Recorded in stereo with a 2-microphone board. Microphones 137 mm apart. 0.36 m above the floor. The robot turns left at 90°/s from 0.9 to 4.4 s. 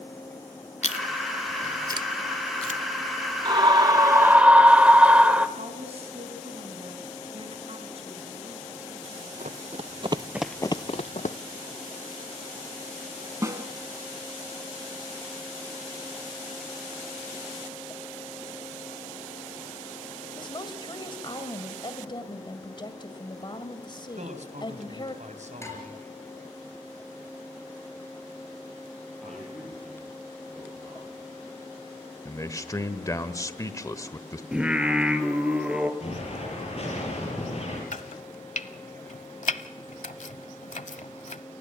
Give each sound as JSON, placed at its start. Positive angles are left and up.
{"t": 0.8, "sound": "chewing", "side_deg": 60, "distance_m": 0.7}
{"t": 3.5, "sound": "a scream", "azimuth_deg": -75, "distance_m": 0.9}
{"t": 5.6, "sound": "a woman speaking", "side_deg": -50, "distance_m": 2.5}
{"t": 9.4, "sound": "running footsteps", "side_deg": -65, "distance_m": 1.2}
{"t": 13.4, "sound": "a snare drum", "side_deg": -25, "distance_m": 1.6}
{"t": 20.4, "sound": "a woman speaking", "side_deg": 35, "distance_m": 2.0}
{"t": 24.1, "sound": "a man speaking", "side_deg": -60, "distance_m": 3.0}
{"t": 25.6, "sound": "dishes clattering", "side_deg": 20, "distance_m": 5.0}
{"t": 29.2, "sound": "a man speaking", "side_deg": 5, "distance_m": 8.0}
{"t": 32.2, "sound": "a man speaking", "side_deg": 25, "distance_m": 1.2}
{"t": 34.5, "sound": "singing", "side_deg": -10, "distance_m": 2.0}
{"t": 36.0, "sound": "an explosion", "side_deg": 50, "distance_m": 7.5}
{"t": 37.9, "sound": "chopping", "side_deg": 65, "distance_m": 0.9}